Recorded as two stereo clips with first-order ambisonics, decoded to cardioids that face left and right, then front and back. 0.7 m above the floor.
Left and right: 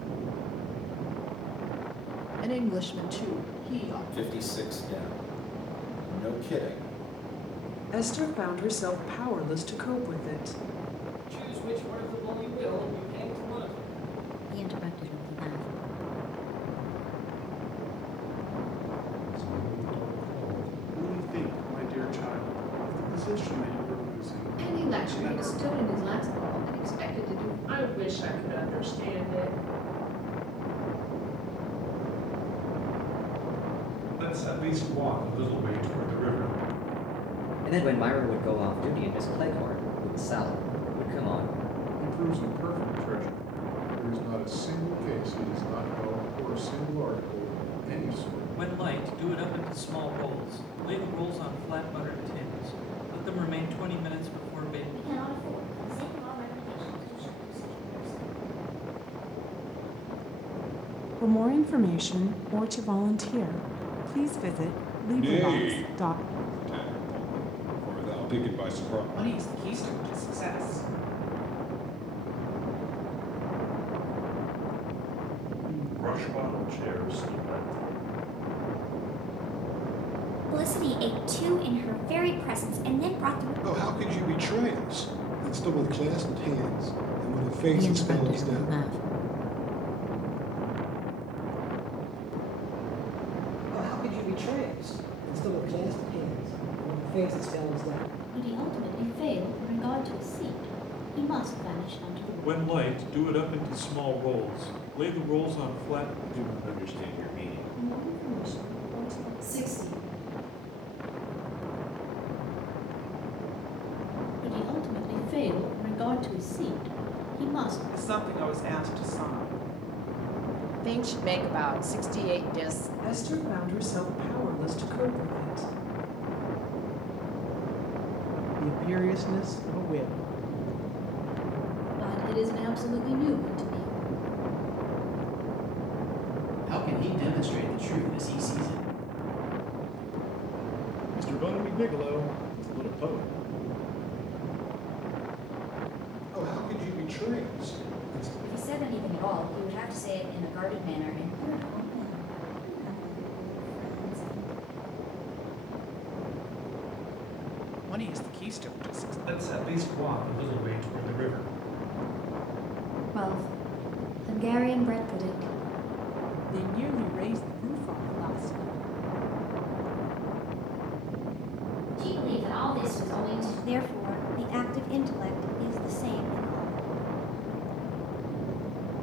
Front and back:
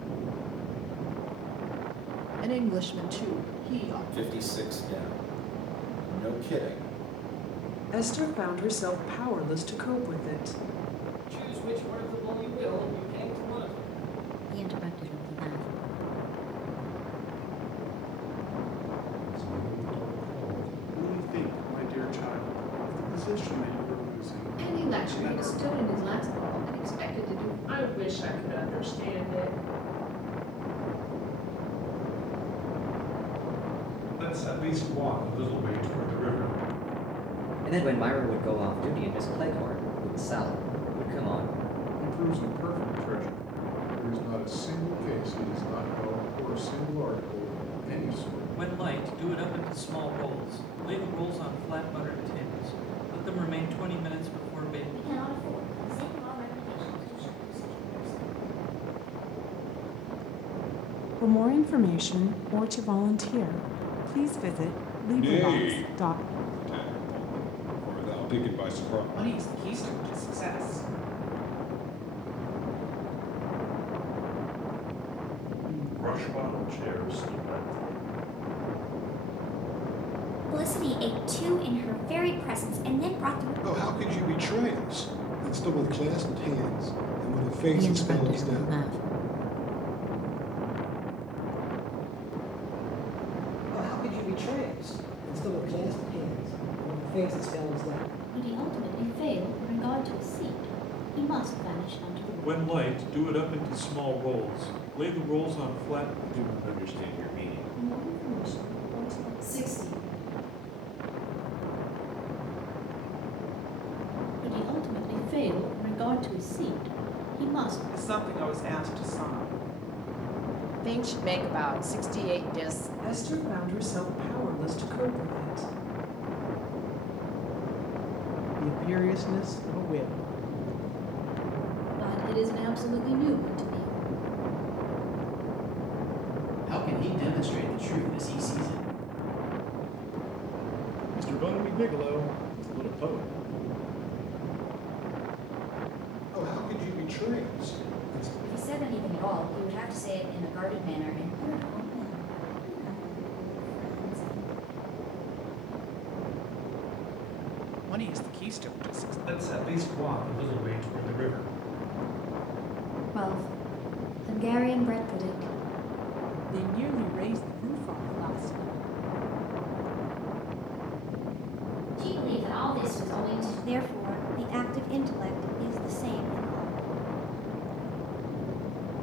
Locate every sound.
2.4 s a woman speaking: 160° right, 0.7 m; by 4.0 s 155° left, 1.7 m
4.1 s a man speaking: 155° left, 5 m
7.9 s a woman speaking: 40° left, 1.2 m
11.3 s a man speaking: 145° right, 5.5 m
14.5 s a woman speaking: 120° left, 0.6 m
19.3 s a man speaking: 80° left, 4.5 m
20.9 s a man speaking: 5° right, 1.9 m
24.6 s a woman speaking: 140° right, 5.5 m
27.7 s a woman speaking: 100° right, 7 m
34.2 s a man speaking: 85° right, 7.5 m
37.6 s a man speaking: 100° left, 1.1 m
42.0 s a man speaking: 50° right, 2.5 m
48.6 s a man speaking: 75° left, 3 m
54.9 s a woman speaking: 125° right, 3 m
61.2 s a woman speaking: straight ahead, 0.6 m
65.2 s a man speaking: 15° right, 1.3 m
69.1 s a woman speaking: 115° right, 3 m
75.7 s a man speaking: 110° right, 4.5 m
80.5 s a woman speaking: 90° right, 1.8 m
83.6 s a man speaking: 100° right, 1.2 m
87.8 s a woman speaking: 130° left, 0.6 m
93.7 s a man speaking: 70° right, 1.6 m
98.3 s a woman speaking: 25° left, 2.5 m
102.4 s a man speaking: 80° left, 2.5 m
106.2 s a man speaking: straight behind, 3 m
107.7 s a woman speaking: 85° right, 5 m
109.4 s a woman speaking: 60° right, 7 m
114.4 s a woman speaking: 145° left, 1.8 m
117.9 s a woman speaking: 120° right, 1.1 m
120.8 s a woman speaking: 110° right, 0.8 m
123.0 s a woman speaking: 105° left, 4 m
128.6 s a woman speaking: 40° right, 0.6 m
132.0 s a woman speaking: 170° left, 2.5 m
136.7 s a man speaking: 90° right, 5.5 m
141.2 s a man speaking: 150° left, 0.8 m
146.3 s a man speaking: 5° right, 2 m
148.4 s a woman speaking: 65° left, 2 m
151.4 s a woman speaking: 65° right, 6 m
157.9 s a woman speaking: 175° left, 0.7 m
159.3 s a man speaking: 100° right, 3.5 m
163.1 s a woman speaking: 60° right, 1.0 m
166.5 s a woman speaking: 150° left, 0.9 m
172.0 s a woman speaking: 110° right, 5.5 m
173.7 s a woman speaking: 120° left, 1.6 m